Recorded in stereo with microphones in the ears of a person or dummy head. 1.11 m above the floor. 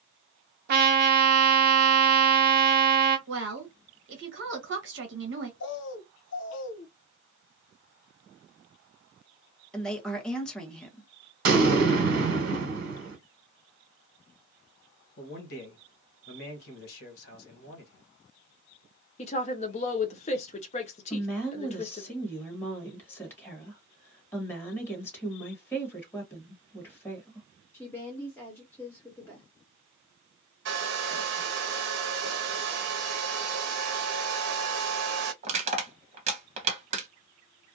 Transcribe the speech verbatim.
Well, if you call a clock striking a noise... And they are answering him. Well, one day, a man came to the sheriff's house and wanted him. He taught him the blow with the fist which breaks the teeth. A man and the with a singular mind, said Kara. A man against whom my favorite weapon would fail. She bandies adjectives with the best.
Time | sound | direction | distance
0.7 | a trumpet | 60° right (ahead or behind) | 0.8 m
3.3 | a woman speaking | 65° right (ahead or behind) | 1.2 m
5.6 | a bird | 60° left (ahead or behind) | 0.6 m
9.7 | a woman speaking | 5° left (ahead or behind) | 0.9 m
11.4 | an explosion | 55° right (ahead or behind) | 1.3 m
15.2 | a man speaking | 60° left (ahead or behind) | 1.3 m
19.2 | a woman speaking | 30° left (ahead or behind) | 0.6 m
21.1 | a woman speaking | 15° left (ahead or behind) | 1.4 m
27.7 | a woman speaking | 5° left (ahead or behind) | 0.7 m
30.6 | a hair dryer | 65° right (ahead or behind) | 0.7 m
35.4 | crushing | 35° right (ahead or behind) | 1.1 m